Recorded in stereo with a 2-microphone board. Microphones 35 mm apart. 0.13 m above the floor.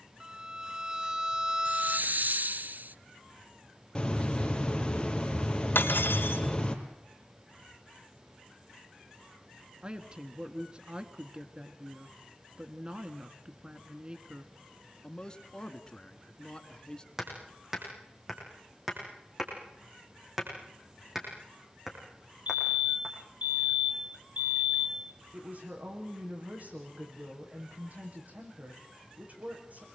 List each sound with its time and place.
0.2 s a violin: 25° right (ahead or behind), 0.5 m
1.6 s a hiss: 60° right (ahead or behind), 0.7 m
4.0 s a hiss: 20° left (ahead or behind), 4 m
5.8 s cutlery clinking: 80° left, 3.5 m
9.8 s a woman speaking: 30° right (ahead or behind), 1.6 m
15.0 s a man speaking: 20° left (ahead or behind), 1.5 m
17.2 s hammering: 10° right (ahead or behind), 8 m
22.5 s a fire alarm: 45° right (ahead or behind), 4 m
25.3 s a woman speaking: 50° right (ahead or behind), 8.5 m